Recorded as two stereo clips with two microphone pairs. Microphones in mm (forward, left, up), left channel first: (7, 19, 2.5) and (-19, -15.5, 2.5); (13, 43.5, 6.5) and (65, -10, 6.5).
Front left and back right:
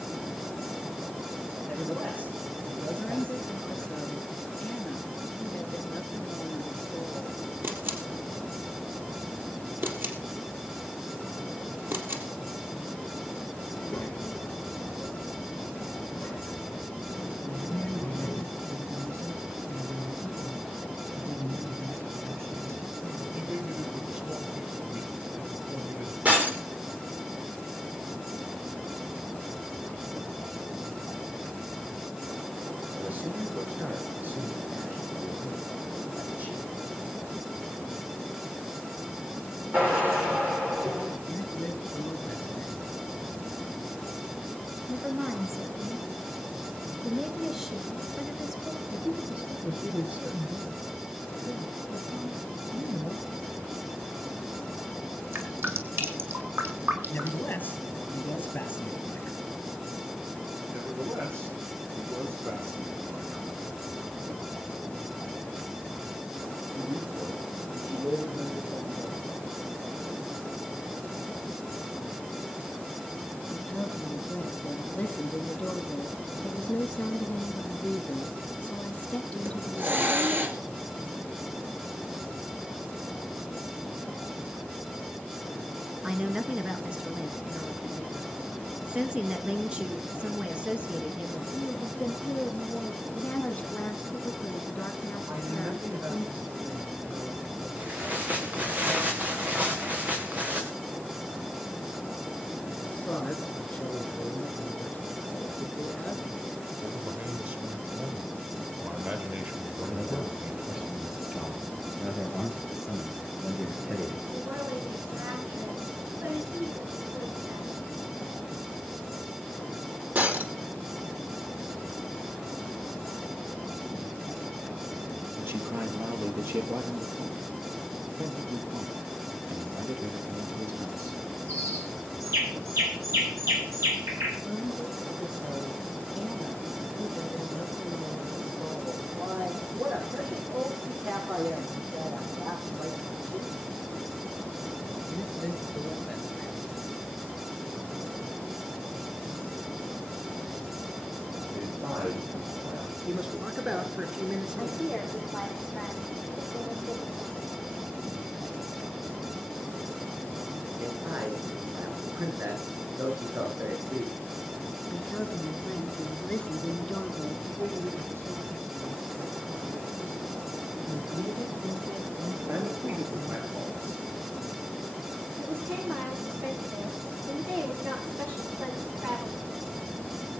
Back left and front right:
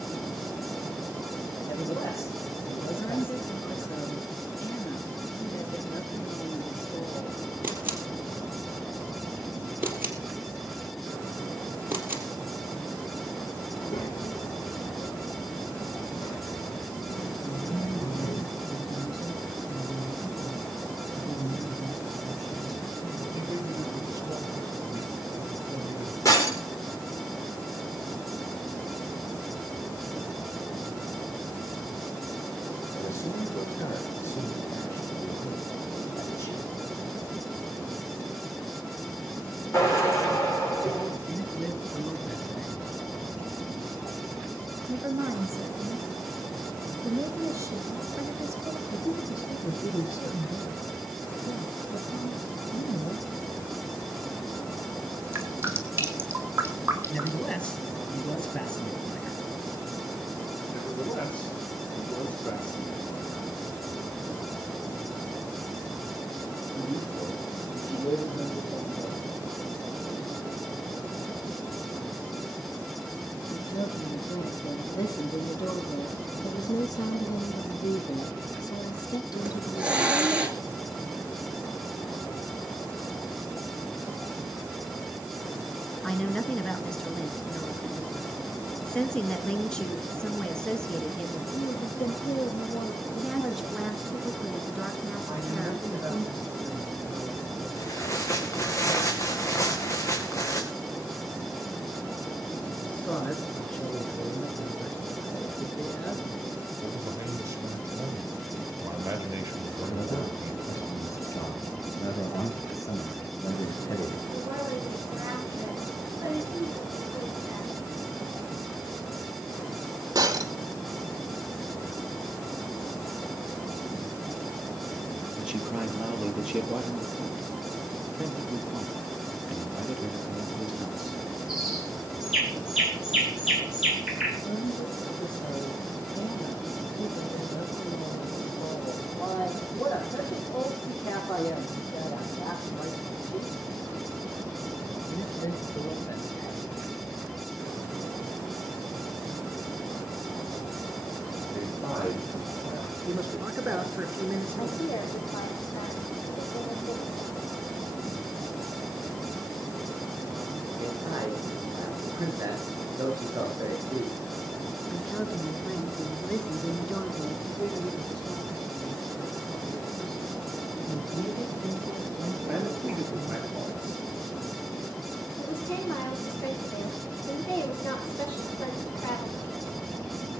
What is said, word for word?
It was the best. Was there anything like um, Hannah? Yeah, there's nothing wrong with the soul. Never mind, Sophie. There may be a ship in front of this boat. I think it's a ship with either certain boat. Yeah, what's on it? I don't know. Nevertheless, it was fascinating. Nevertheless, it was fascinating. Listened in the doorway. There was no sound of anybody breathing, so I stepped into the room. I know nothing about Mister Link, nor could anyone. Sensing that Ling Chu some way associated him with who has been killed in the war, Hannah glanced quickly at the dark mass of terror. She cried loudly that she had brought him to come, frantically called, and invited her to come into his house. Why, what a perfect old cap I am. Got a half right sheet. This is the weapon. You must walk about for a few minutes. I fear we find a friend. Inside, the princess, though she felt very sweet. I held in my friends and listened in the doorway. Holding it to stop. I'm acquainted with my faults. It was ten miles to Spencerville, and the day was not especially pleasant to travel.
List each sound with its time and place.
1.6 s a man speaking: 175° left, 6 m; by 4.0 s 160° right, 7 m
3.0 s a woman speaking: 115° left, 2 m
7.6 s a camera shutter: 105° right, 3.5 m
13.7 s a child speaking: 115° left, 4 m
17.4 s a woman speaking: 135° right, 5 m
23.3 s a man speaking: 85° right, 2.5 m
26.2 s breaking glass: straight behind, 7 m
32.9 s a man speaking: 175° right, 5.5 m
39.7 s a drill: 170° right, 7.5 m
41.3 s a man speaking: 50° left, 1.9 m
44.9 s a woman speaking: 60° right, 1.8 m
48.9 s a woman speaking: 170° left, 4.5 m
55.3 s dripping: 100° right, 2 m
57.1 s a man speaking: 65° left, 2 m
60.7 s a man speaking: 155° right, 6 m
66.8 s a man speaking: 125° right, 6 m
73.5 s a woman speaking: 115° left, 3 m
79.5 s a hiss: 115° right, 2 m
86.0 s a woman speaking: 160° right, 1.6 m
91.5 s a woman speaking: 135° left, 5 m
93.2 s a woman speaking: 40° left, 1.6 m
95.3 s a woman speaking: 105° right, 10 m
97.8 s tearing paper: straight behind, 3 m
102.8 s a man speaking: 75° left, 2.0 m
106.8 s a man speaking: 90° right, 3 m
109.9 s a man speaking: 155° left, 2.5 m
114.3 s a woman speaking: 90° right, 10 m
120.2 s breaking glass: 80° right, 1.5 m
125.4 s a man speaking: 120° right, 2.5 m
131.5 s a bird: 125° right, 4 m
134.4 s a woman speaking: 150° left, 4.5 m
139.2 s a man speaking: 165° right, 6.5 m
145.1 s a man speaking: 145° left, 2.0 m
151.5 s a man speaking: 120° right, 8 m
153.1 s a man speaking: 75° right, 1.6 m
154.6 s a woman speaking: 165° left, 7.5 m
160.8 s a man speaking: 90° right, 8.5 m
164.9 s a woman speaking: 70° left, 1.4 m
167.4 s a man speaking: 145° right, 5.5 m
170.8 s a woman speaking: 110° right, 9.5 m
172.5 s a man speaking: 110° right, 2.5 m
175.4 s a woman speaking: 165° right, 7 m